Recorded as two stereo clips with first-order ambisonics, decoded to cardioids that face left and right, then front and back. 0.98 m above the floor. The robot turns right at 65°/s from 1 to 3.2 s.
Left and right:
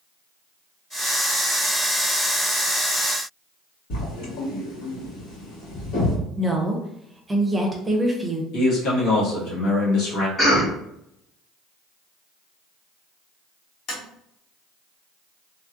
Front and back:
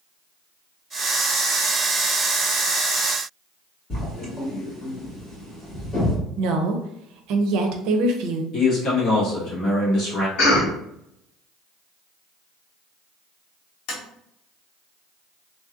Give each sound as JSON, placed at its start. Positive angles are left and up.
{"t": 3.9, "sound": "writing", "azimuth_deg": 65, "distance_m": 1.9}
{"t": 6.4, "sound": "a woman speaking", "azimuth_deg": -170, "distance_m": 0.5}
{"t": 8.5, "sound": "a man speaking", "azimuth_deg": 50, "distance_m": 1.7}
{"t": 10.4, "sound": "a cough", "azimuth_deg": 25, "distance_m": 1.6}
{"t": 13.9, "sound": "tapping", "azimuth_deg": 40, "distance_m": 1.0}